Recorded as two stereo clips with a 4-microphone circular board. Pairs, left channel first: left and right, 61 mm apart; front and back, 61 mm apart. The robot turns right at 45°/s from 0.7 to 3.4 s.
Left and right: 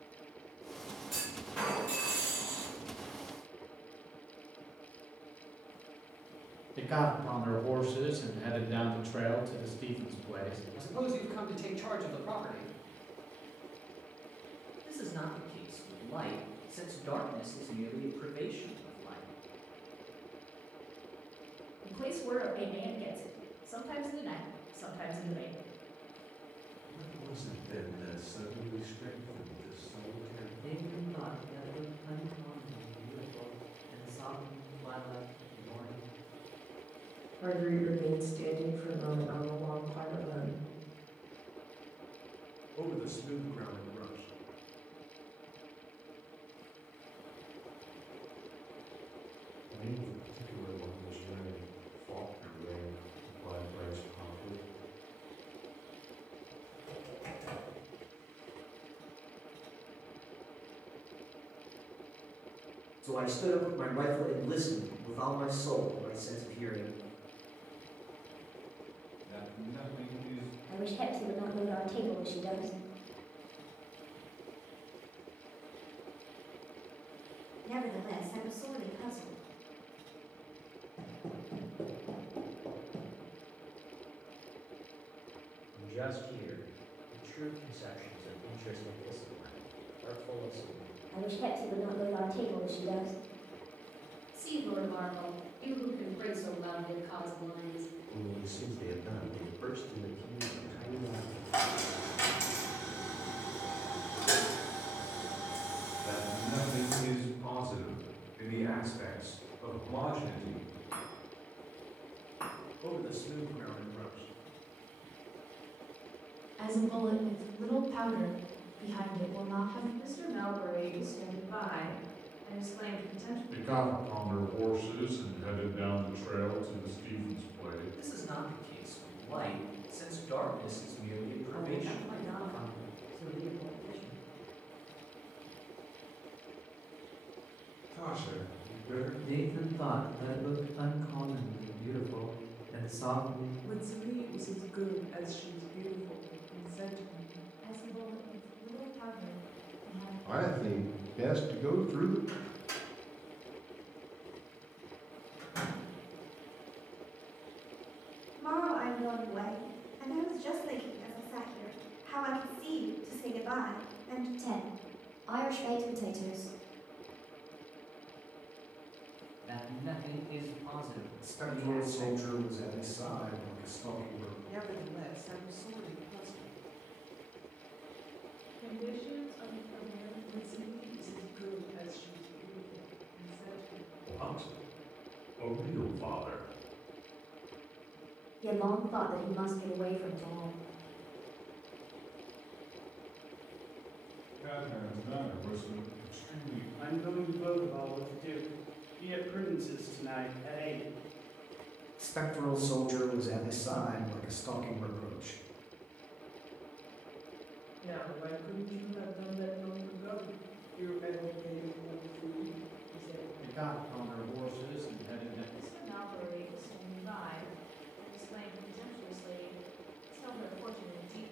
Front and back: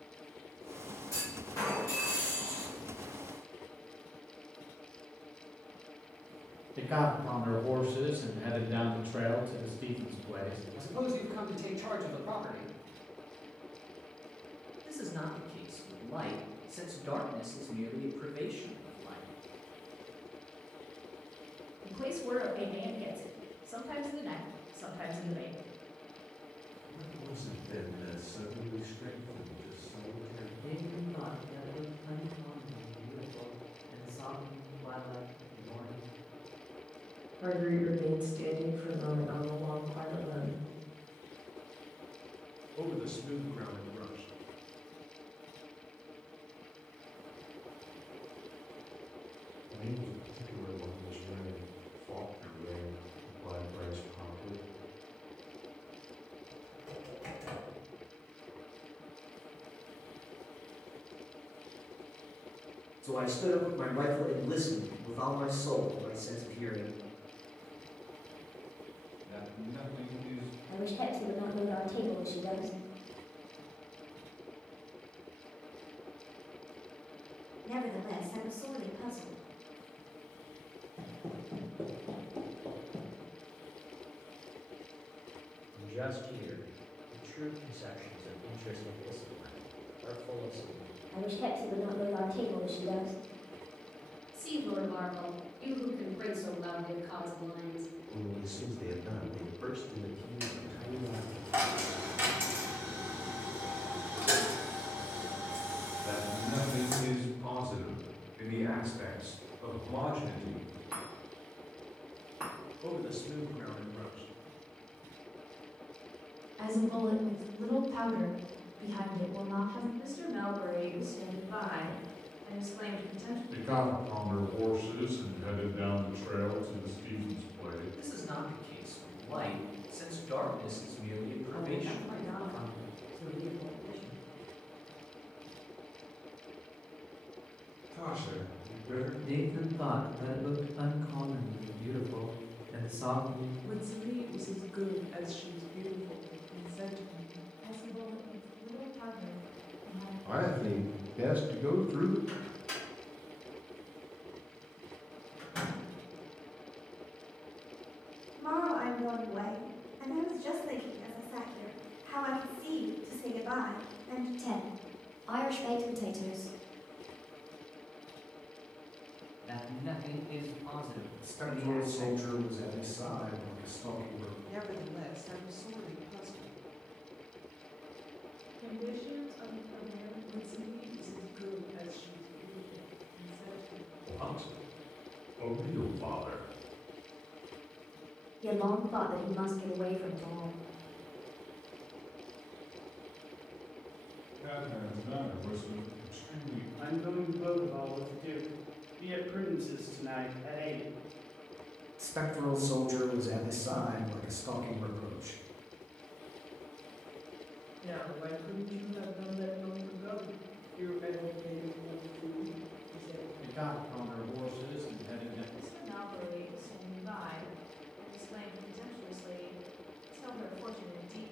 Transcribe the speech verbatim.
They got upon their horses and headed down the trail to the Stephens place. I suppose you've come to take charge of the property. This is not the case with light, since darkness is merely a privation of light. The place where a man gets it, sometimes in the night, sometimes in the day. What was it then that suddenly strengthened the solitary? David thought that it was uncommonly beautiful in the soft twilight of the morning. Marguerite remained standing for a moment on the long, quiet road. Over the smooth ground of the brush. Any particular one was wearing Faulkner wearing applied Bryce promptly. So I stood up with my rifle and listened with all my soul to my sense of hearing. I wish Hepsy would not go to our table as she does. Nevertheless, I was sorely puzzled. Just here, the true conceptions of interest and discipline are full of sweet. I wish Hepsy would not go to our table as she does. See, Lord Marvel, you who can pray so loudly at cause of lines. Well, as soon as they had done, they burst into tears of tiny laughter. That nothing is positive in the aspects of homogeneity. Over the smooth ground and brush. As a bullet with little powder behind it will not have. Mister Melbury was standing by and exclaimed contentedly. They got upon their horses and headed down the trail to the Stephens place. This is not the case with light, since darkness is merely a privation. Tasha, you better. Nathan thought that it looked uncommonly beautiful and softly. When Celine was as good as she was beautiful and sentiment, as the bullet with little powder. I think best to go through. Tomorrow I'm going away, and I was just thinking as I sat here how I could see you to say goodbye. And ten Irish baked potatoes. That nothing is positive. That old soldier was at his side like a stalking. Nevertheless, I was sorely puzzled. Conditions of the man when Celine is as good as she is beautiful and sentiment. What? A real father. He had long thought that he must get away from Dad. That man's manner was extremely. I'm going to Bogaball with the Duke. Be at Prudence's tonight at eight. Spectral soldier was at his side like a stalking reproach. Now, why couldn't you have done that long ago? You were better than able to do, he said. They got upon their horses and headed down. Mister Malbury was standing by and exclaimed contemptuously, tell her fortune in deep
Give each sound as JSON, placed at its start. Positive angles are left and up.
{"t": 1.1, "sound": "a clunk", "azimuth_deg": -5, "distance_m": 1.5}
{"t": 6.8, "sound": "a man speaking", "azimuth_deg": 175, "distance_m": 0.7}
{"t": 10.8, "sound": "a man speaking", "azimuth_deg": 175, "distance_m": 1.0}
{"t": 14.8, "sound": "a man speaking", "azimuth_deg": 110, "distance_m": 0.5}
{"t": 21.8, "sound": "a woman speaking", "azimuth_deg": 125, "distance_m": 1.0}
{"t": 26.9, "sound": "a man speaking", "azimuth_deg": -30, "distance_m": 0.8}
{"t": 30.6, "sound": "a man speaking", "azimuth_deg": 5, "distance_m": 0.6}
{"t": 37.4, "sound": "a woman speaking", "azimuth_deg": -115, "distance_m": 1.3}
{"t": 42.8, "sound": "a man speaking", "azimuth_deg": 70, "distance_m": 0.5}
{"t": 49.7, "sound": "a man speaking", "azimuth_deg": 110, "distance_m": 1.6}
{"t": 56.5, "sound": "typing on a keyboard", "azimuth_deg": 95, "distance_m": 1.5}
{"t": 63.0, "sound": "a man speaking", "azimuth_deg": 50, "distance_m": 1.2}
{"t": 69.2, "sound": "a man speaking", "azimuth_deg": 120, "distance_m": 1.1}
{"t": 70.7, "sound": "a woman speaking", "azimuth_deg": 15, "distance_m": 0.7}
{"t": 77.7, "sound": "a woman speaking", "azimuth_deg": 35, "distance_m": 1.2}
{"t": 81.0, "sound": "footsteps", "azimuth_deg": 130, "distance_m": 1.6}
{"t": 85.7, "sound": "a man speaking", "azimuth_deg": 105, "distance_m": 1.6}
{"t": 91.1, "sound": "a woman speaking", "azimuth_deg": 100, "distance_m": 1.5}
{"t": 94.3, "sound": "a woman speaking", "azimuth_deg": 95, "distance_m": 1.9}
{"t": 98.1, "sound": "a man speaking", "azimuth_deg": 110, "distance_m": 1.5}
{"t": 100.4, "sound": "a dropped coin", "azimuth_deg": 130, "distance_m": 0.6}
{"t": 106.0, "sound": "a man speaking", "azimuth_deg": 115, "distance_m": 1.7}
{"t": 110.9, "sound": "a chime", "azimuth_deg": 105, "distance_m": 1.7}
{"t": 112.8, "sound": "a man speaking", "azimuth_deg": 70, "distance_m": 0.6}
{"t": 116.6, "sound": "a woman speaking", "azimuth_deg": 170, "distance_m": 1.0}
{"t": 120.0, "sound": "a woman speaking", "azimuth_deg": 95, "distance_m": 1.7}
{"t": 123.5, "sound": "a man speaking", "azimuth_deg": -140, "distance_m": 1.1}
{"t": 128.0, "sound": "a man speaking", "azimuth_deg": 75, "distance_m": 1.6}
{"t": 131.5, "sound": "a man speaking", "azimuth_deg": -55, "distance_m": 1.1}
{"t": 137.9, "sound": "a man speaking", "azimuth_deg": 125, "distance_m": 0.9}
{"t": 139.2, "sound": "a man speaking", "azimuth_deg": 115, "distance_m": 0.9}
{"t": 143.6, "sound": "a woman speaking", "azimuth_deg": 105, "distance_m": 0.8}
{"t": 147.6, "sound": "a woman speaking", "azimuth_deg": 40, "distance_m": 1.1}
{"t": 150.2, "sound": "a man speaking", "azimuth_deg": -150, "distance_m": 0.5}
{"t": 152.3, "sound": "a microwave", "azimuth_deg": 80, "distance_m": 1.6}
{"t": 158.4, "sound": "a woman speaking", "azimuth_deg": 170, "distance_m": 1.2}
{"t": 164.4, "sound": "a woman speaking", "azimuth_deg": -85, "distance_m": 0.9}
{"t": 169.4, "sound": "a man speaking", "azimuth_deg": -65, "distance_m": 0.6}
{"t": 171.2, "sound": "a man speaking", "azimuth_deg": 60, "distance_m": 1.4}
{"t": 174.5, "sound": "a woman speaking", "azimuth_deg": -115, "distance_m": 0.5}
{"t": 178.6, "sound": "a woman speaking", "azimuth_deg": 150, "distance_m": 0.7}
{"t": 180.3, "sound": "a woman speaking", "azimuth_deg": 70, "distance_m": 1.4}
{"t": 184.1, "sound": "a man speaking", "azimuth_deg": 135, "distance_m": 1.7}
{"t": 188.4, "sound": "a woman speaking", "azimuth_deg": 80, "distance_m": 1.3}
{"t": 194.4, "sound": "a man speaking", "azimuth_deg": 145, "distance_m": 1.5}
{"t": 196.8, "sound": "a man speaking", "azimuth_deg": 125, "distance_m": 1.5}
{"t": 202.0, "sound": "a man speaking", "azimuth_deg": 160, "distance_m": 0.7}
{"t": 207.8, "sound": "a woman speaking", "azimuth_deg": 80, "distance_m": 1.0}
{"t": 213.4, "sound": "a man speaking", "azimuth_deg": -80, "distance_m": 0.9}
{"t": 215.5, "sound": "a woman speaking", "azimuth_deg": 110, "distance_m": 1.4}